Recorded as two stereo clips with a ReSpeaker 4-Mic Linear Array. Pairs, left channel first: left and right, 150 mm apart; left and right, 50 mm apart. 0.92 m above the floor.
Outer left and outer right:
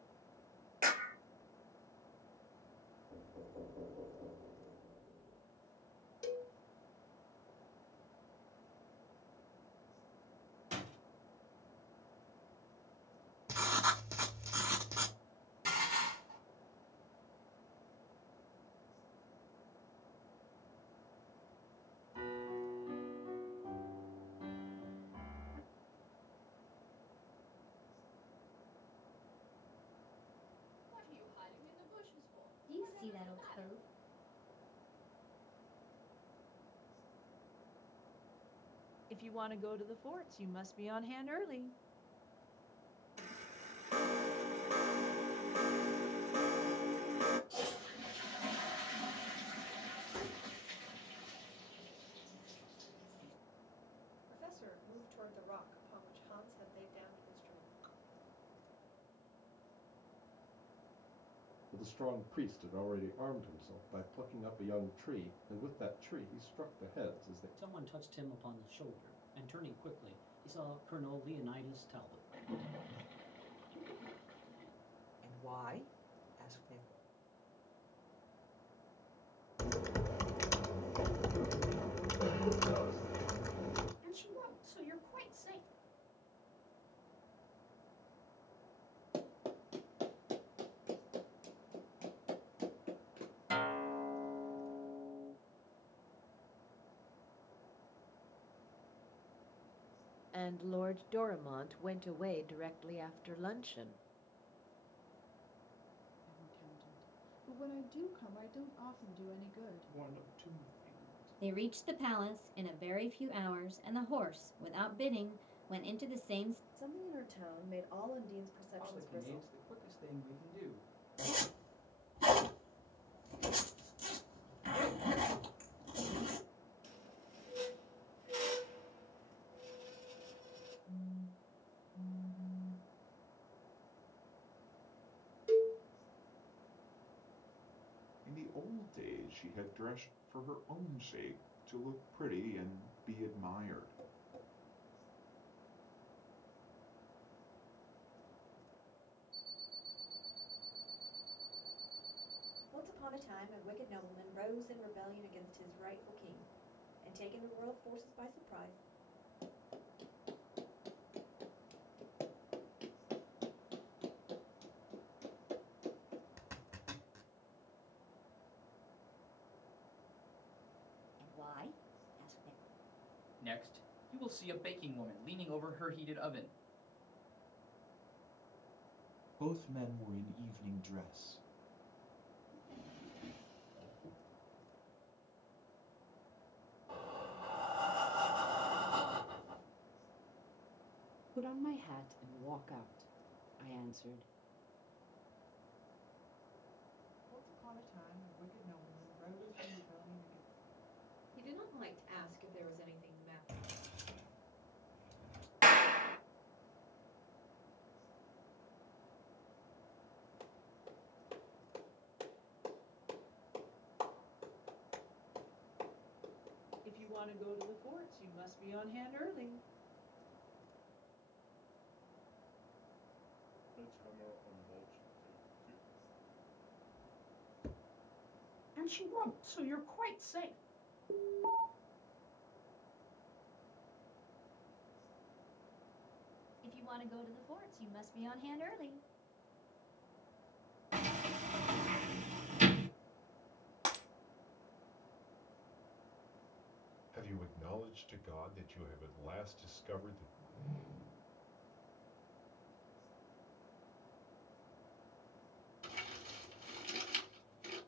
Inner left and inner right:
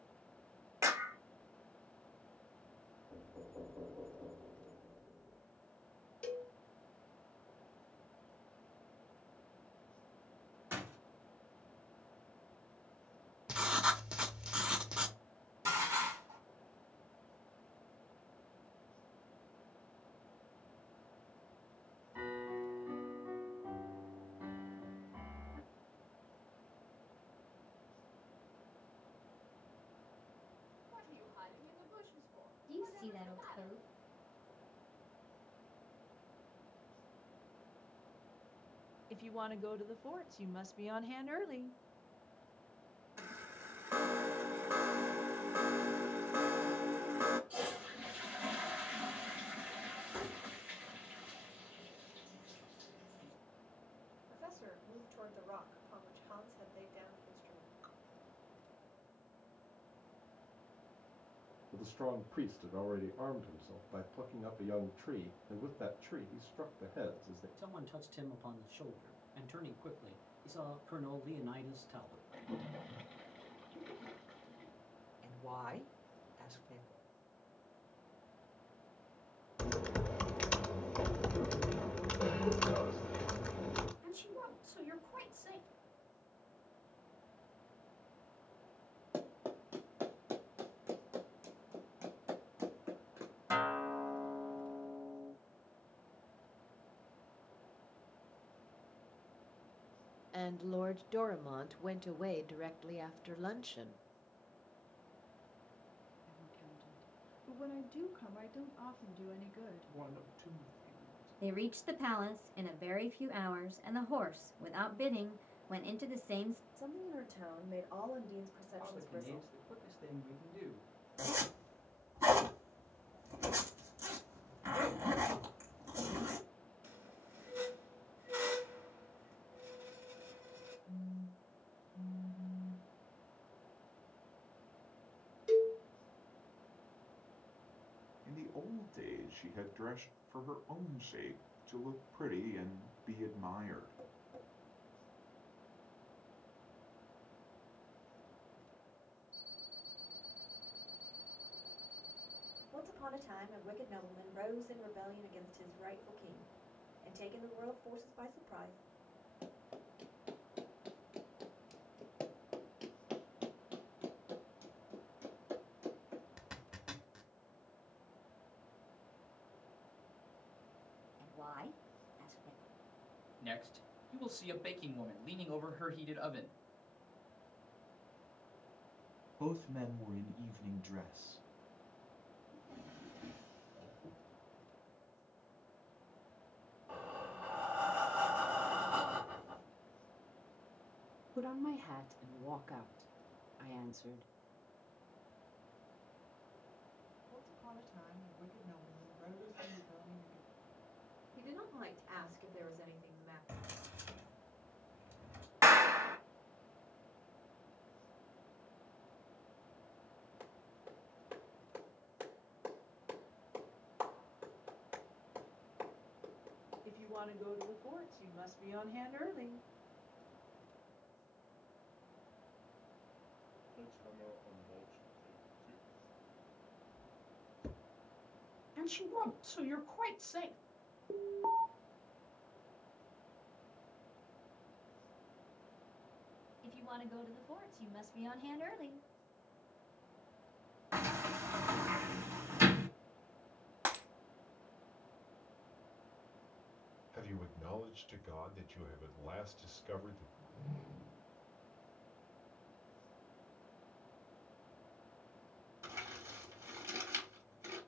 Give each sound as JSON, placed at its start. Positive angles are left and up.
{"t": 0.8, "sound": "a clap", "side_deg": -70, "distance_m": 1.0}
{"t": 3.1, "sound": "knocking", "side_deg": -40, "distance_m": 3.0}
{"t": 6.2, "sound": "a cowbell", "side_deg": 25, "distance_m": 0.6}
{"t": 10.7, "sound": "a door slam", "side_deg": -50, "distance_m": 1.3}
{"t": 13.5, "sound": "writing", "side_deg": -15, "distance_m": 0.7}
{"t": 15.7, "sound": "dishes clattering", "side_deg": -75, "distance_m": 1.8}
{"t": 22.1, "sound": "a piano", "side_deg": -40, "distance_m": 0.9}
{"t": 30.9, "sound": "a woman speaking", "side_deg": -75, "distance_m": 2.5}
{"t": 32.7, "sound": "a woman speaking", "side_deg": -10, "distance_m": 1.4}
{"t": 39.1, "sound": "a woman speaking", "side_deg": 0, "distance_m": 0.5}
{"t": 43.2, "sound": "a chime", "side_deg": -50, "distance_m": 0.7}
{"t": 47.5, "sound": "a toilet flushing", "side_deg": -30, "distance_m": 1.9}
{"t": 54.3, "sound": "a woman speaking", "side_deg": -70, "distance_m": 3.0}
{"t": 57.8, "sound": "dripping", "side_deg": -60, "distance_m": 1.9}
{"t": 61.7, "sound": "a man speaking", "side_deg": -55, "distance_m": 1.2}
{"t": 67.6, "sound": "a man speaking", "side_deg": -50, "distance_m": 1.2}
{"t": 72.3, "sound": "a splash", "side_deg": -10, "distance_m": 1.6}
{"t": 75.2, "sound": "a woman speaking", "side_deg": -20, "distance_m": 1.3}
{"t": 79.6, "sound": "typing on a keyboard", "side_deg": 20, "distance_m": 0.6}
{"t": 84.0, "sound": "a woman speaking", "side_deg": -55, "distance_m": 3.5}
{"t": 89.1, "sound": "running footsteps", "side_deg": -35, "distance_m": 1.3}
{"t": 93.5, "sound": "a guitar", "side_deg": -75, "distance_m": 2.5}
{"t": 100.3, "sound": "a woman speaking", "side_deg": 10, "distance_m": 0.5}
{"t": 106.3, "sound": "a woman speaking", "side_deg": 30, "distance_m": 0.9}
{"t": 109.9, "sound": "a woman speaking", "side_deg": -75, "distance_m": 1.9}
{"t": 111.4, "sound": "a woman speaking", "side_deg": -40, "distance_m": 0.8}
{"t": 116.8, "sound": "a woman speaking", "side_deg": -60, "distance_m": 2.0}
{"t": 118.8, "sound": "a man speaking", "side_deg": -25, "distance_m": 1.9}
{"t": 121.2, "sound": "a zipper", "side_deg": -65, "distance_m": 2.5}
{"t": 126.8, "sound": "a squeak", "side_deg": -50, "distance_m": 1.4}
{"t": 130.9, "sound": "a phone buzzing", "side_deg": 20, "distance_m": 0.8}
{"t": 135.5, "sound": "a cowbell", "side_deg": -15, "distance_m": 1.3}
{"t": 138.2, "sound": "a man speaking", "side_deg": -60, "distance_m": 1.6}
{"t": 144.0, "sound": "tapping", "side_deg": -40, "distance_m": 2.5}
{"t": 149.3, "sound": "an alarm clock", "side_deg": -40, "distance_m": 2.0}
{"t": 152.7, "sound": "a woman speaking", "side_deg": -70, "distance_m": 3.0}
{"t": 159.4, "sound": "running footsteps", "side_deg": -35, "distance_m": 1.2}
{"t": 162.2, "sound": "running footsteps", "side_deg": 15, "distance_m": 0.9}
{"t": 166.4, "sound": "a zipper", "side_deg": -15, "distance_m": 0.6}
{"t": 171.2, "sound": "a woman speaking", "side_deg": -40, "distance_m": 1.3}
{"t": 173.4, "sound": "a man speaking", "side_deg": -10, "distance_m": 1.8}
{"t": 179.4, "sound": "a man speaking", "side_deg": -35, "distance_m": 1.3}
{"t": 182.5, "sound": "a drawer", "side_deg": -55, "distance_m": 2.0}
{"t": 186.9, "sound": "breathing", "side_deg": -30, "distance_m": 1.2}
{"t": 191.3, "sound": "a woman speaking", "side_deg": -60, "distance_m": 1.3}
{"t": 197.3, "sound": "a woman speaking", "side_deg": -15, "distance_m": 2.0}
{"t": 199.4, "sound": "a sneeze", "side_deg": -70, "distance_m": 2.5}
{"t": 201.4, "sound": "a woman speaking", "side_deg": -70, "distance_m": 2.5}
{"t": 203.5, "sound": "a drawer", "side_deg": -50, "distance_m": 1.1}
{"t": 205.6, "sound": "a clap", "side_deg": -60, "distance_m": 0.6}
{"t": 210.4, "sound": "a clap", "side_deg": -40, "distance_m": 3.0}
{"t": 216.8, "sound": "a woman speaking", "side_deg": -80, "distance_m": 1.7}
{"t": 223.8, "sound": "hammering", "side_deg": -5, "distance_m": 2.5}
{"t": 228.8, "sound": "a woman speaking", "side_deg": 10, "distance_m": 1.0}
{"t": 231.1, "sound": "an alarm", "side_deg": -70, "distance_m": 0.5}
{"t": 236.6, "sound": "a woman speaking", "side_deg": 0, "distance_m": 1.4}
{"t": 240.9, "sound": "a sliding door", "side_deg": -50, "distance_m": 0.6}
{"t": 243.8, "sound": "breaking glass", "side_deg": -50, "distance_m": 1.2}
{"t": 247.1, "sound": "a man speaking", "side_deg": 0, "distance_m": 2.5}
{"t": 250.4, "sound": "a whoosh", "side_deg": 5, "distance_m": 1.9}
{"t": 255.8, "sound": "crumpling", "side_deg": -70, "distance_m": 2.0}